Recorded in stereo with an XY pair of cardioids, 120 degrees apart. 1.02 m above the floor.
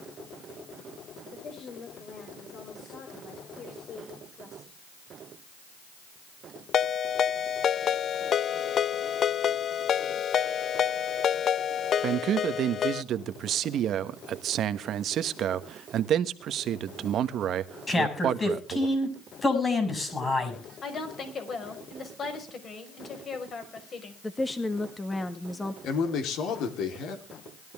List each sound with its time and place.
1.3 s a woman speaking: 50° left, 6 m
6.7 s a ringtone: 45° left, 0.6 m
12.0 s a man speaking: 60° right, 1.1 m
17.9 s a man speaking: 20° left, 6 m
20.8 s a woman speaking: 40° left, 5 m
24.2 s a woman speaking: 15° left, 1.5 m
25.8 s a man speaking: 70° left, 3.5 m